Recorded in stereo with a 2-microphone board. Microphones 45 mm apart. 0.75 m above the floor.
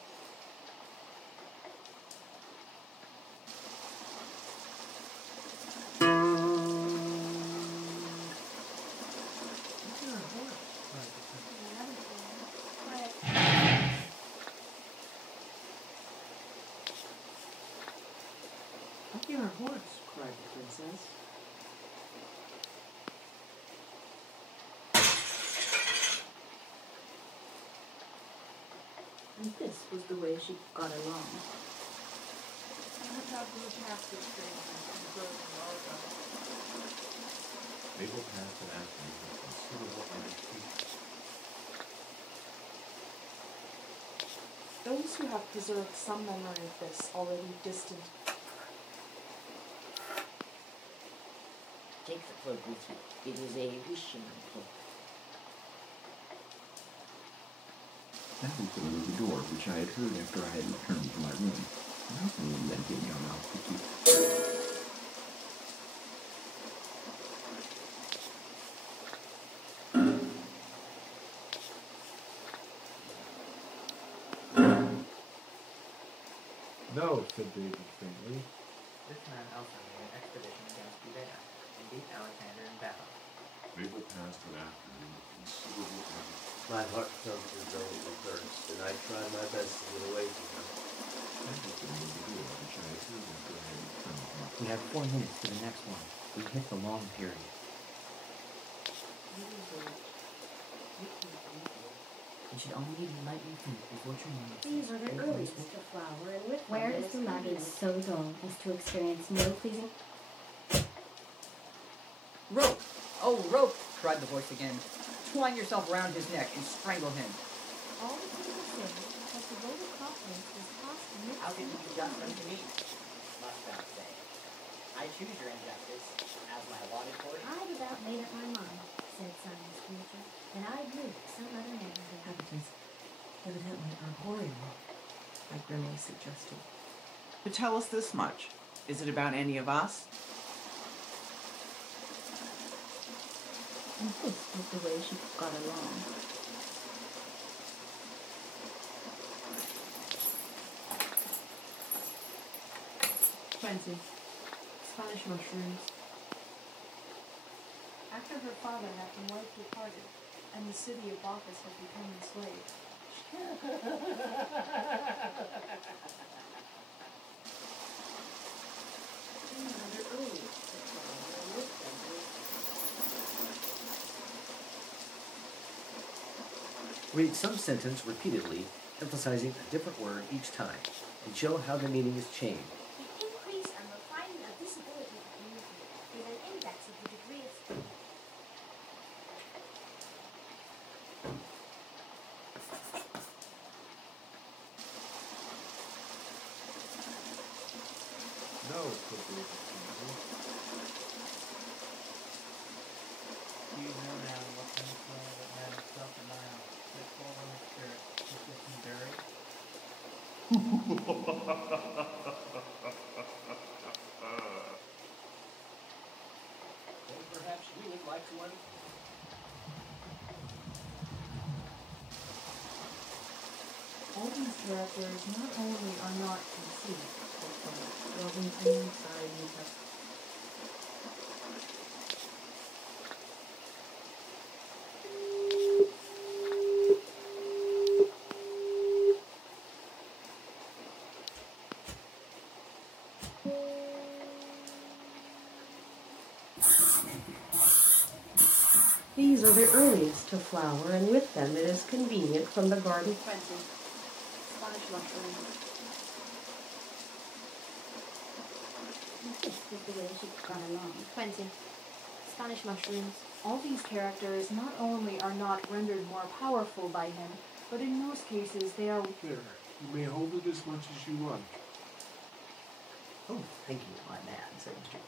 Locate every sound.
6.0 s a guitar: 80° left, 0.6 m
9.8 s a woman speaking: 65° right (ahead or behind), 1.9 m
11.5 s a woman speaking: 15° right (ahead or behind), 1.5 m
13.2 s a door slam: 35° right (ahead or behind), 1.7 m
19.1 s a woman speaking: 50° left (ahead or behind), 0.8 m
24.9 s breaking glass: 60° right (ahead or behind), 1.6 m
29.4 s a woman speaking: 60° right (ahead or behind), 1.6 m
33.0 s a woman speaking: 10° right (ahead or behind), 1.0 m
38.0 s a man speaking: 55° right (ahead or behind), 0.8 m
44.9 s a woman speaking: 15° right (ahead or behind), 1.0 m
48.3 s scissors: 15° left (ahead or behind), 0.7 m
52.0 s a man speaking: 15° left (ahead or behind), 0.8 m
58.4 s a man speaking: 45° left (ahead or behind), 0.6 m
64.0 s a chime: 30° right (ahead or behind), 0.7 m
69.9 s hammering: 35° right (ahead or behind), 0.6 m
76.9 s a man speaking: 35° right (ahead or behind), 0.6 m
79.1 s a man speaking: 20° left (ahead or behind), 0.9 m
83.7 s a man speaking: 5° right (ahead or behind), 1.3 m
86.7 s a man speaking: 35° left (ahead or behind), 1.1 m
91.5 s a man speaking: 15° left (ahead or behind), 0.8 m
94.6 s a man speaking: 10° left (ahead or behind), 0.7 m
99.3 s a woman speaking: 40° right (ahead or behind), 1.6 m
102.5 s a man speaking: 45° right (ahead or behind), 0.8 m
104.6 s a woman speaking: 40° right (ahead or behind), 1.2 m
106.7 s a woman speaking: 20° left (ahead or behind), 0.7 m
108.9 s a whoosh: 65° right (ahead or behind), 1.3 m
112.5 s a man speaking: 10° right (ahead or behind), 0.8 m
118.0 s a woman speaking: 45° right (ahead or behind), 0.6 m
121.4 s a man speaking: 35° right (ahead or behind), 1.6 m
127.4 s a woman speaking: 55° right (ahead or behind), 0.7 m
132.2 s a woman speaking: 25° right (ahead or behind), 1.0 m
137.4 s a woman speaking: 5° right (ahead or behind), 0.7 m
144.0 s a woman speaking: 20° left (ahead or behind), 0.6 m
149.5 s keys jangling: 45° left (ahead or behind), 0.6 m
153.6 s a woman speaking: 40° left (ahead or behind), 1.2 m
158.1 s a woman speaking: 55° left (ahead or behind), 1.2 m
163.3 s laughter: 40° left (ahead or behind), 1.5 m
169.5 s a woman speaking: 15° right (ahead or behind), 1.3 m
172.4 s keys jangling: centre (ahead or behind), 1.0 m
177.1 s a man speaking: 10° left (ahead or behind), 0.7 m
183.0 s a woman speaking: 40° right (ahead or behind), 1.7 m
187.7 s a cupboard door: 60° right (ahead or behind), 1.6 m
192.6 s writing: 60° right (ahead or behind), 0.8 m
198.6 s a man speaking: 20° right (ahead or behind), 0.5 m
203.7 s a man speaking: 40° left (ahead or behind), 1.5 m
210.5 s laughter: centre (ahead or behind), 0.6 m
217.1 s a man speaking: 60° right (ahead or behind), 1.6 m
218.7 s a rattle: 50° left (ahead or behind), 0.9 m
224.2 s a woman speaking: 50° right (ahead or behind), 0.9 m
226.6 s a woman speaking: 35° right (ahead or behind), 1.4 m
228.7 s a cowbell: 60° right (ahead or behind), 1.8 m
235.0 s an alarm: 35° left (ahead or behind), 1.1 m
241.3 s a whoosh: 65° right (ahead or behind), 1.3 m
243.4 s a guitar: 50° right (ahead or behind), 1.0 m
246.6 s a scream: 55° right (ahead or behind), 1.2 m
249.2 s a woman speaking: 30° right (ahead or behind), 0.7 m
253.2 s a woman speaking: 45° right (ahead or behind), 1.4 m
259.2 s a woman speaking: 45° left (ahead or behind), 0.7 m
261.2 s a woman speaking: 25° right (ahead or behind), 0.7 m
263.4 s a woman speaking: 30° left (ahead or behind), 0.9 m
269.2 s a man speaking: 10° right (ahead or behind), 1.1 m
273.3 s a man speaking: 15° right (ahead or behind), 1.2 m